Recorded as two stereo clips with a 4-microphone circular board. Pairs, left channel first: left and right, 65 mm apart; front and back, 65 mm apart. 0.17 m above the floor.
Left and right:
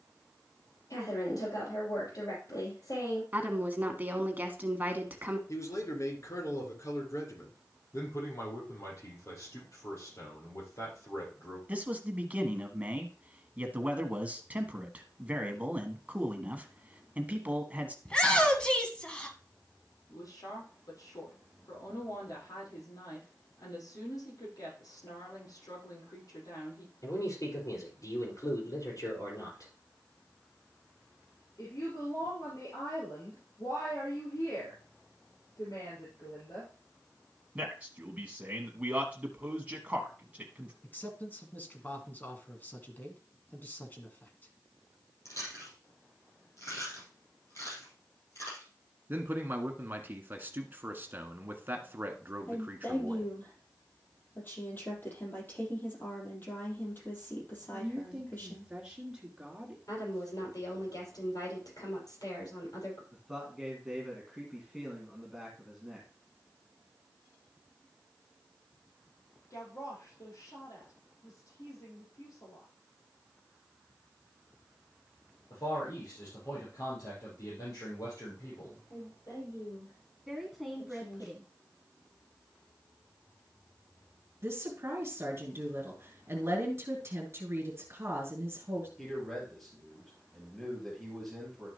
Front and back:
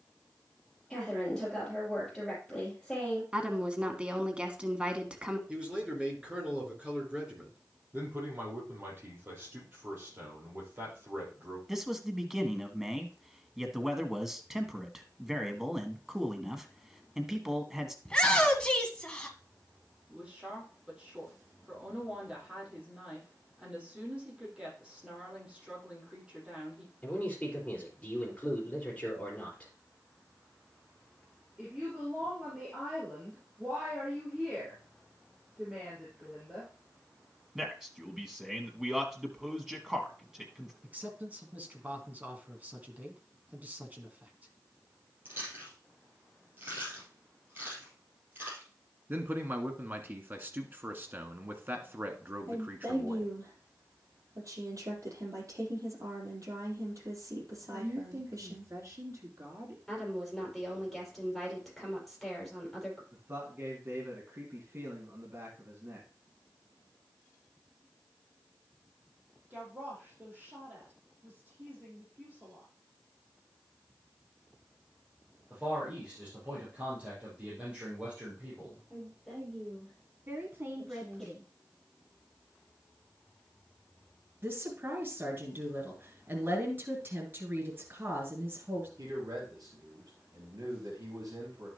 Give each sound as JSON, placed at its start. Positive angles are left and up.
{"t": 0.9, "sound": "a woman speaking", "azimuth_deg": 90, "distance_m": 5.0}
{"t": 3.3, "sound": "a woman speaking", "azimuth_deg": -120, "distance_m": 1.4}
{"t": 5.5, "sound": "a man speaking", "azimuth_deg": 105, "distance_m": 3.0}
{"t": 7.9, "sound": "a man speaking", "azimuth_deg": 125, "distance_m": 5.0}
{"t": 11.7, "sound": "a man speaking", "azimuth_deg": -105, "distance_m": 1.2}
{"t": 18.1, "sound": "a shout", "azimuth_deg": 50, "distance_m": 1.0}
{"t": 20.1, "sound": "a woman speaking", "azimuth_deg": 105, "distance_m": 5.5}
{"t": 27.0, "sound": "a man speaking", "azimuth_deg": 75, "distance_m": 4.0}
{"t": 31.6, "sound": "a woman speaking", "azimuth_deg": 100, "distance_m": 4.0}
{"t": 37.5, "sound": "a man speaking", "azimuth_deg": -110, "distance_m": 1.0}
{"t": 40.8, "sound": "a man speaking", "azimuth_deg": 130, "distance_m": 1.7}
{"t": 45.2, "sound": "chewing", "azimuth_deg": 125, "distance_m": 4.5}
{"t": 49.1, "sound": "a man speaking", "azimuth_deg": -135, "distance_m": 1.4}
{"t": 52.5, "sound": "a woman speaking", "azimuth_deg": 145, "distance_m": 4.5}
{"t": 57.7, "sound": "a woman speaking", "azimuth_deg": -160, "distance_m": 3.0}
{"t": 59.9, "sound": "a woman speaking", "azimuth_deg": 90, "distance_m": 5.5}
{"t": 63.1, "sound": "a man speaking", "azimuth_deg": -175, "distance_m": 1.8}
{"t": 69.5, "sound": "a woman speaking", "azimuth_deg": 120, "distance_m": 5.5}
{"t": 75.5, "sound": "a man speaking", "azimuth_deg": 110, "distance_m": 6.0}
{"t": 78.9, "sound": "a woman speaking", "azimuth_deg": 85, "distance_m": 5.0}
{"t": 80.3, "sound": "a woman speaking", "azimuth_deg": 180, "distance_m": 1.2}
{"t": 84.4, "sound": "a woman speaking", "azimuth_deg": -130, "distance_m": 2.5}
{"t": 89.0, "sound": "a man speaking", "azimuth_deg": 175, "distance_m": 3.5}